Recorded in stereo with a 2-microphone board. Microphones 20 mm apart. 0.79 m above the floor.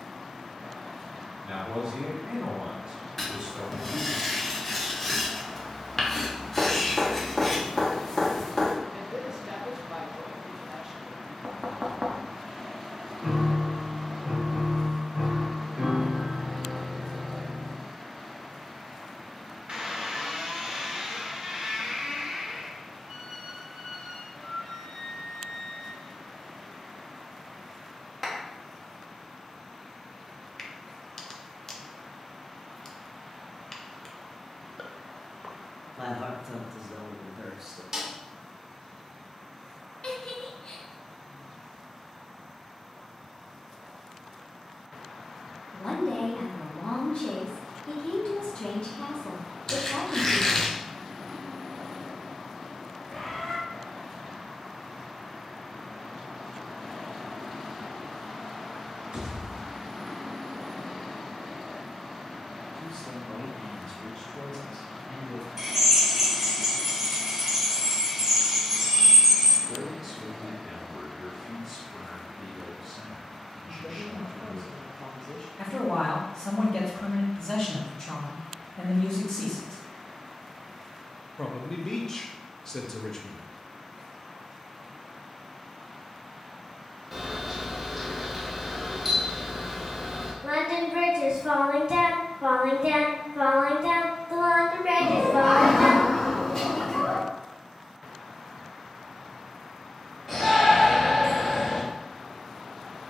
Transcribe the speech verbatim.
Nahozir penovat ustąpił. My heart felt as though it would burst. One day, after a long chase, he came to a strange castle with dragon people. Two slim white hands reached towards us, and with rolling slowly downward, her feet spurned the yellow sand. After a while, someone gets permanent possession of the charm, and the music ceases. Probably Beach, said Sir Richmond. London Bridge is falling down, falling down, falling down. The London Bridge is falling down.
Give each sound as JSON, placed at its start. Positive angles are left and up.
{"t": 1.4, "sound": "a man speaking", "side_deg": -50, "distance_m": 0.9}
{"t": 3.2, "sound": "writing", "side_deg": 15, "distance_m": 0.7}
{"t": 6.6, "sound": "dripping", "side_deg": 35, "distance_m": 1.4}
{"t": 8.9, "sound": "a man speaking", "side_deg": -20, "distance_m": 0.8}
{"t": 11.4, "sound": "knocking", "side_deg": -60, "distance_m": 0.5}
{"t": 13.2, "sound": "a piano", "side_deg": -55, "distance_m": 1.2}
{"t": 19.7, "sound": "a squeak", "side_deg": -60, "distance_m": 1.2}
{"t": 24.3, "sound": "a flute", "side_deg": -5, "distance_m": 1.6}
{"t": 28.2, "sound": "a clap", "side_deg": 5, "distance_m": 1.1}
{"t": 30.6, "sound": "a crack", "side_deg": 25, "distance_m": 0.5}
{"t": 36.0, "sound": "a man speaking", "side_deg": -15, "distance_m": 0.7}
{"t": 37.9, "sound": "a snare drum", "side_deg": -30, "distance_m": 1.1}
{"t": 40.0, "sound": "a giggle", "side_deg": 55, "distance_m": 0.6}
{"t": 45.7, "sound": "a woman speaking", "side_deg": 55, "distance_m": 1.1}
{"t": 49.7, "sound": "a squeak", "side_deg": 35, "distance_m": 1.1}
{"t": 53.1, "sound": "a bird", "side_deg": 30, "distance_m": 1.8}
{"t": 59.1, "sound": "a pop", "side_deg": -70, "distance_m": 1.3}
{"t": 62.7, "sound": "a man speaking", "side_deg": 40, "distance_m": 1.7}
{"t": 65.6, "sound": "a drill", "side_deg": -20, "distance_m": 0.9}
{"t": 69.7, "sound": "a man speaking", "side_deg": -10, "distance_m": 1.4}
{"t": 73.6, "sound": "a woman speaking", "side_deg": 25, "distance_m": 0.5}
{"t": 75.6, "sound": "a man speaking", "side_deg": 45, "distance_m": 1.0}
{"t": 81.4, "sound": "a man speaking", "side_deg": 25, "distance_m": 0.5}
{"t": 87.1, "sound": "a camera shutter", "side_deg": -5, "distance_m": 0.8}
{"t": 90.4, "sound": "singing", "side_deg": -55, "distance_m": 0.7}
{"t": 95.0, "sound": "laughter", "side_deg": 25, "distance_m": 1.5}
{"t": 100.3, "sound": "a shout", "side_deg": -5, "distance_m": 1.2}